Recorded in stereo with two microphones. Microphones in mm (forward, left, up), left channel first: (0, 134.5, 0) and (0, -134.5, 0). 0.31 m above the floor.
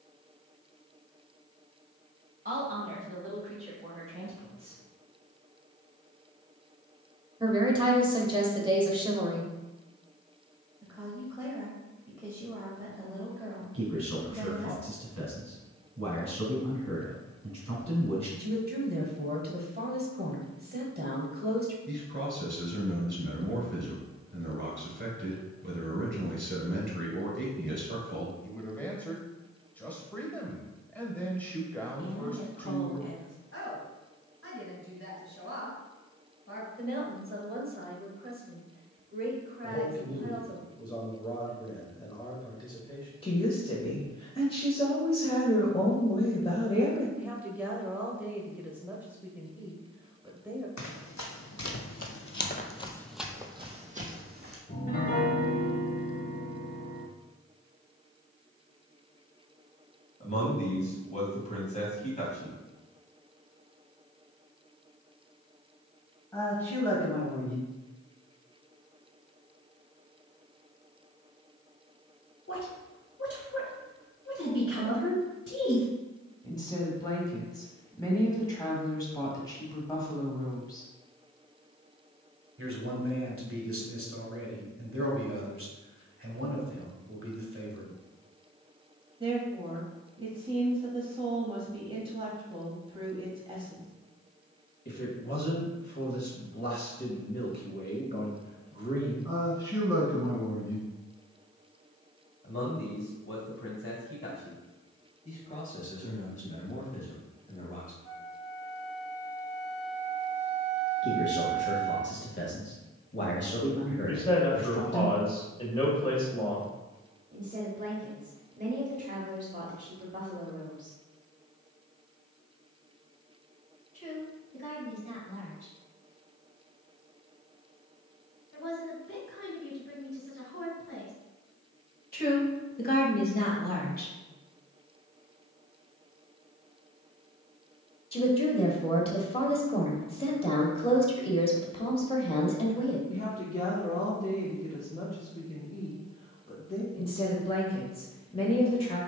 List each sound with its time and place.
2.5 s a woman speaking: 30° right (ahead or behind), 1.2 m; by 4.8 s 20° right (ahead or behind), 2.5 m
7.4 s a woman speaking: 15° right (ahead or behind), 0.8 m
10.8 s a woman speaking: 10° right (ahead or behind), 1.3 m
13.7 s a man speaking: 60° right (ahead or behind), 2 m
18.4 s a woman speaking: 35° right (ahead or behind), 1.1 m
21.9 s a man speaking: 40° right (ahead or behind), 1.8 m
28.4 s a man speaking: 5° left (ahead or behind), 1.1 m
32.0 s a woman speaking: 40° left (ahead or behind), 1.9 m
33.5 s a woman speaking: 50° left (ahead or behind), 2 m
36.8 s a woman speaking: 30° right (ahead or behind), 1.1 m
39.6 s a man speaking: 15° left (ahead or behind), 0.9 m
43.2 s a woman speaking: 20° left (ahead or behind), 0.9 m
47.2 s a woman speaking: 5° right (ahead or behind), 1.0 m
50.8 s running footsteps: 80° left, 1.2 m; by 54.6 s 40° right (ahead or behind), 1.1 m
54.7 s a piano: 30° left (ahead or behind), 0.7 m
60.2 s a man speaking: 25° left (ahead or behind), 2 m
66.3 s a man speaking: 5° left (ahead or behind), 1.5 m
72.5 s a woman speaking: 45° left (ahead or behind), 1.9 m
76.4 s a woman speaking: 15° left (ahead or behind), 1.3 m
82.6 s a man speaking: 50° right (ahead or behind), 1.3 m
89.2 s a woman speaking: 20° right (ahead or behind), 1.6 m
94.8 s a man speaking: 35° left (ahead or behind), 1.5 m
99.2 s a man speaking: 10° right (ahead or behind), 1.2 m
102.4 s a man speaking: 40° left (ahead or behind), 1.6 m
105.2 s a man speaking: 25° left (ahead or behind), 1.6 m
108.0 s a flute: 60° left (ahead or behind), 0.7 m
111.0 s a man speaking: 40° left (ahead or behind), 1.1 m
114.1 s a man speaking: 20° left (ahead or behind), 1.0 m
117.3 s a woman speaking: 25° right (ahead or behind), 0.9 m
123.9 s a woman speaking: 25° left (ahead or behind), 2.0 m
128.5 s a woman speaking: 50° left (ahead or behind), 2.0 m
132.1 s a woman speaking: 35° left (ahead or behind), 1.3 m
138.1 s a woman speaking: 20° left (ahead or behind), 1.0 m
143.1 s a woman speaking: 25° left (ahead or behind), 1.4 m
146.9 s a woman speaking: 20° left (ahead or behind), 1.0 m